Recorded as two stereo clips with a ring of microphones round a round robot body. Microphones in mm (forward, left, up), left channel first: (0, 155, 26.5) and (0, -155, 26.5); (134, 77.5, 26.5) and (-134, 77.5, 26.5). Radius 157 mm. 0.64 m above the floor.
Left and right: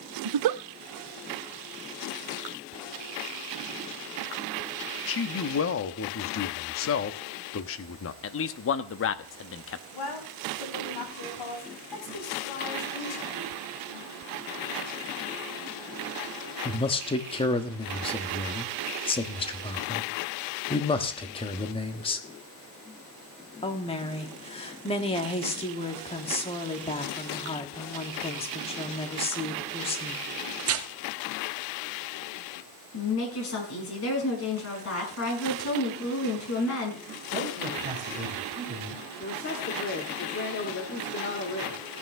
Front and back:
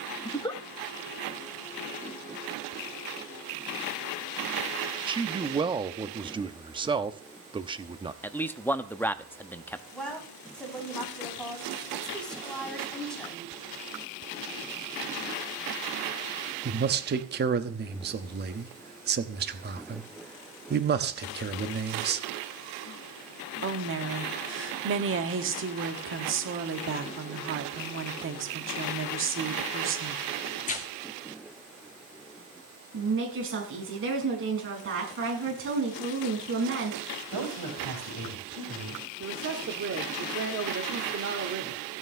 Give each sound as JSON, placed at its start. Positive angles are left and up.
{"t": 0.2, "sound": "a giggle", "azimuth_deg": -75, "distance_m": 0.5}
{"t": 5.1, "sound": "a man speaking", "azimuth_deg": 115, "distance_m": 0.9}
{"t": 8.2, "sound": "a man speaking", "azimuth_deg": 80, "distance_m": 0.8}
{"t": 9.9, "sound": "a woman speaking", "azimuth_deg": 85, "distance_m": 6.0}
{"t": 16.6, "sound": "a man speaking", "azimuth_deg": 155, "distance_m": 1.1}
{"t": 23.6, "sound": "a woman speaking", "azimuth_deg": 155, "distance_m": 1.6}
{"t": 30.6, "sound": "tearing paper", "azimuth_deg": -60, "distance_m": 1.2}
{"t": 32.9, "sound": "a woman speaking", "azimuth_deg": 135, "distance_m": 5.5}
{"t": 37.3, "sound": "a man speaking", "azimuth_deg": -160, "distance_m": 3.5}
{"t": 39.2, "sound": "a man speaking", "azimuth_deg": 145, "distance_m": 1.5}